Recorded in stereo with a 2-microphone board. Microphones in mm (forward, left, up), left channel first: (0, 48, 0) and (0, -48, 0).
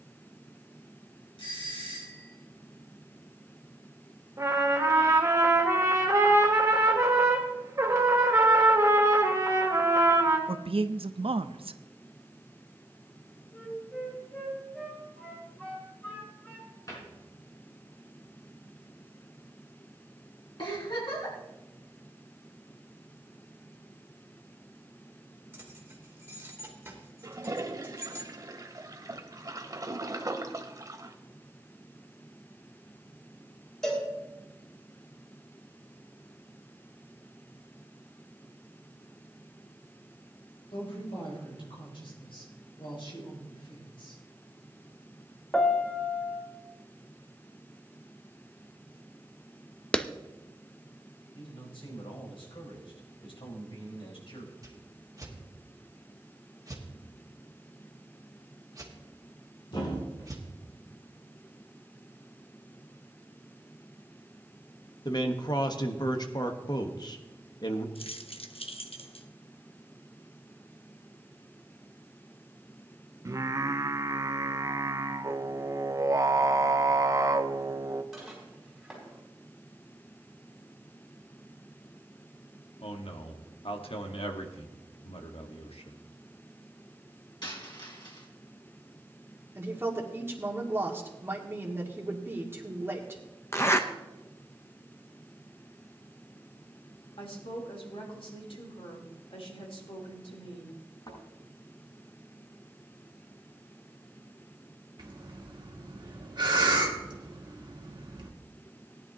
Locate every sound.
1.4 s a doorbell: 70° left (ahead or behind), 5 m
4.4 s a trumpet: 30° right (ahead or behind), 1.9 m
10.5 s a man speaking: 75° right (ahead or behind), 0.6 m
13.5 s a flute: 15° left (ahead or behind), 4.5 m
16.9 s a cupboard door: 40° left (ahead or behind), 5 m
20.6 s a giggle: 60° left (ahead or behind), 4 m
25.5 s keys jangling: 25° right (ahead or behind), 2.5 m
27.2 s a toilet flushing: 35° right (ahead or behind), 0.9 m
33.8 s a cowbell: 5° left (ahead or behind), 3.5 m
40.7 s a woman speaking: 65° left (ahead or behind), 6.5 m
45.5 s a piano: 10° left (ahead or behind), 1.3 m
49.9 s a clap: 10° left (ahead or behind), 0.5 m
51.4 s a man speaking: 70° left (ahead or behind), 4.5 m
54.6 s a whoosh: 40° right (ahead or behind), 1.7 m
59.7 s a thud: 55° left (ahead or behind), 4 m
65.0 s a man speaking: 45° left (ahead or behind), 1.2 m
68.0 s keys jangling: 80° left, 0.8 m
73.2 s singing: 35° right (ahead or behind), 0.6 m
78.1 s dishes clattering: centre (ahead or behind), 4 m
82.8 s a man speaking: 80° left, 1.4 m
87.4 s a dropped coin: 55° left (ahead or behind), 3.5 m
89.5 s a woman speaking: 25° right (ahead or behind), 2.0 m
93.5 s a zipper: 25° left (ahead or behind), 0.8 m
97.2 s a woman speaking: 75° left (ahead or behind), 3.5 m
101.1 s a thud: 50° left (ahead or behind), 6 m
105.0 s breathing: 50° right (ahead or behind), 1.7 m